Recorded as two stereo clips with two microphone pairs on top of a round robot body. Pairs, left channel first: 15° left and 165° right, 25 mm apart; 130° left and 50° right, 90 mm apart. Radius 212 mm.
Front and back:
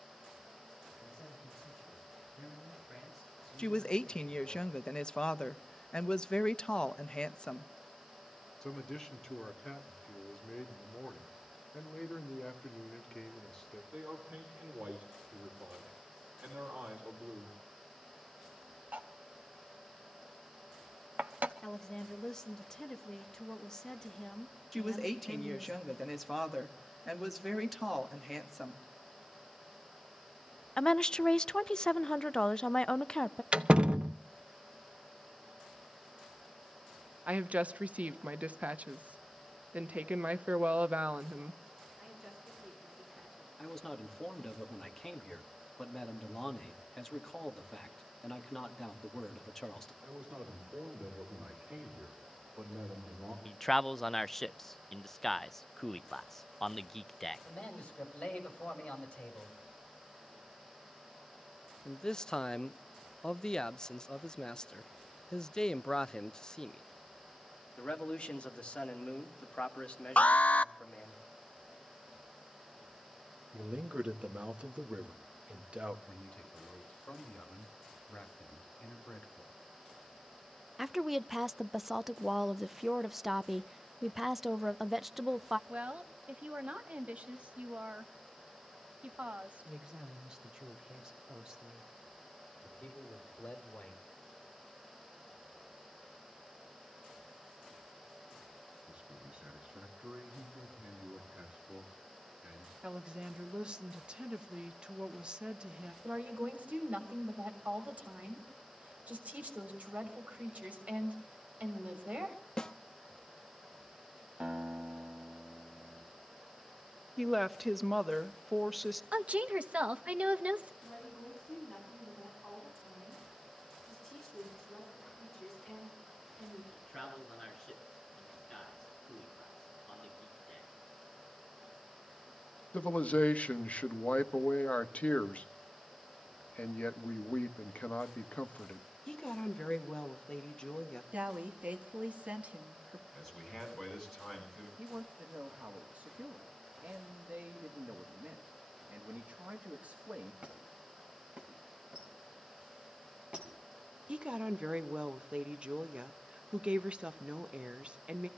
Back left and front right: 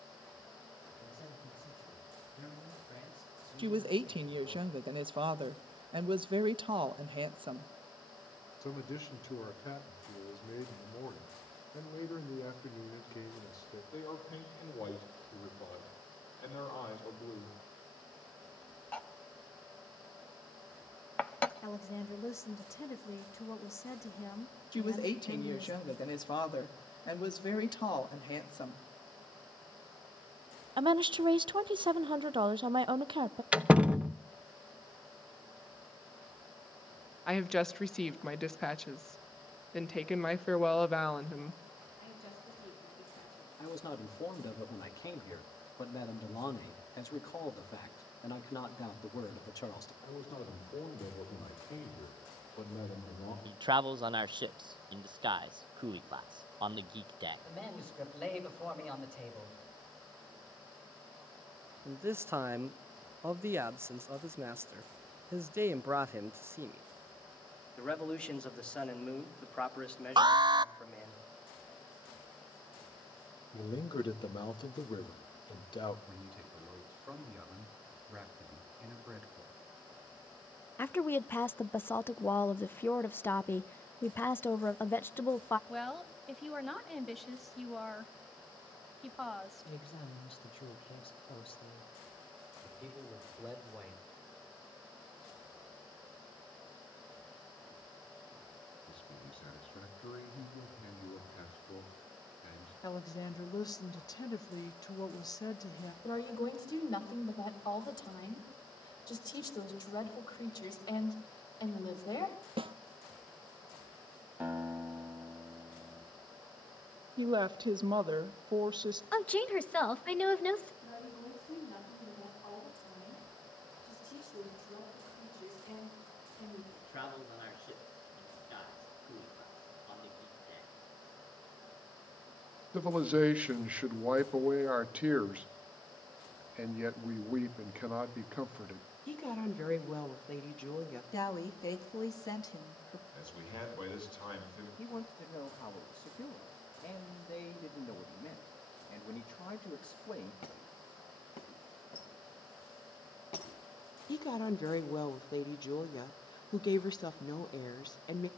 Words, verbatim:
She was eighteen years younger than his father and was very tall and handsome. Some addition to our atmosphere was made in the morning, and later in the afternoon it came in a stick. They are pink and white, he replied, and their eyes are blue. Alexander listened attentively to what was said to him. She was eighteen years younger than his father and was very tall and handsome. I managed to raise two thousand seven hundred dollars on my own account, but... I have just received my dispatches, then taken my farewell of Alan whom... I have just received my dispatches. I was not informed of it when I came here, but Madame Delaunay has recalled the fact, and I cannot doubt the word of the Charleston. I was not informed of it when I came here, but Madame Delaunay... He travels on our ships, in disguise, Coolie class, on the Geek deck. The manuscript lay before me on the table. And this time, of the absence of his master, his dame brought him to see me. The revolutions of the sun and moon, the properest measure for man. We lingered at the mouth of the river, in doubt when you take the loaf from the oven, wrap them in a bread cloth. After we had passed the basaltic wall of the fjord of Stapi, we passed over a vegetable farm. Well, if you are not ambitious, you are... He paused. He examined Mister Jewel face closely. The people were fled white. This will be satisfactory. He will hand you a passport. And Alexander listened attentively to what was said to him. But are you going to do nothing but that all the time? Just teach those dreadful creatures and... and live there? He left his mother, four sisters... Of Jane herself, I know of no... Are you going to do nothing but that all the time? Just teach those dreadful creatures and... and... Travels on our ship, guys, Coolie class, on the Geek deck. Civilization should wipe away our tears, and yet we weep and cannot be comforted. He got on very well with Lady Julia. Dowie faithfully sent him her... As we had by this time to... He wanted to know how it was secured. And they didn't know what he meant. And when he tried to explain... He got on very well with Lady Julia, who gave herself no airs and made...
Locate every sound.
1.0 s a man speaking: 100° left, 9.5 m; by 4.6 s 110° left, 10 m
3.6 s a woman speaking: 35° right, 0.9 m
8.6 s a man speaking: 85° left, 2.5 m
13.9 s a man speaking: 155° left, 3.5 m
18.9 s cutlery clinking: 155° right, 0.6 m
21.6 s a woman speaking: 75° left, 1.8 m
24.7 s a woman speaking: 100° left, 2 m
30.8 s a woman speaking: 35° right, 0.7 m
33.5 s a door slam: 125° right, 0.8 m
37.3 s a woman speaking: 145° right, 0.9 m
42.0 s a woman speaking: 125° left, 10 m
43.6 s a man speaking: 85° left, 2 m
50.0 s a man speaking: 145° left, 4 m
53.5 s a man speaking: 55° right, 0.7 m
57.5 s a man speaking: 55° left, 6 m
61.9 s a man speaking: straight ahead, 0.7 m
67.8 s a man speaking: 55° left, 2.5 m
70.2 s an alarm: 10° right, 0.6 m
73.5 s a man speaking: 155° left, 1.7 m
76.1 s a man speaking: 45° left, 3.5 m
80.8 s a woman speaking: 110° left, 0.8 m
85.7 s a woman speaking: 140° right, 1.8 m
89.6 s a woman speaking: 130° left, 2.5 m
92.6 s a man speaking: 50° left, 4 m
98.9 s a man speaking: 140° left, 2.5 m
102.8 s a woman speaking: 150° left, 1.5 m
106.0 s a woman speaking: 165° left, 4 m
112.6 s a snare drum: 40° right, 1.1 m
114.4 s a guitar: 120° right, 1.7 m
117.2 s a woman speaking: 70° right, 1.2 m
119.1 s a woman speaking: 160° right, 1.4 m
120.8 s a woman speaking: 95° left, 8 m
126.7 s a man speaking: 90° left, 9 m
132.7 s a man speaking: 25° left, 1.3 m
139.1 s a woman speaking: 55° left, 1.8 m
141.1 s a woman speaking: 175° left, 2.0 m
143.1 s a man speaking: 100° left, 10 m
144.8 s a man speaking: 170° left, 2 m
150.4 s a squeak: 145° left, 3.5 m
154.1 s a woman speaking: 155° left, 1.1 m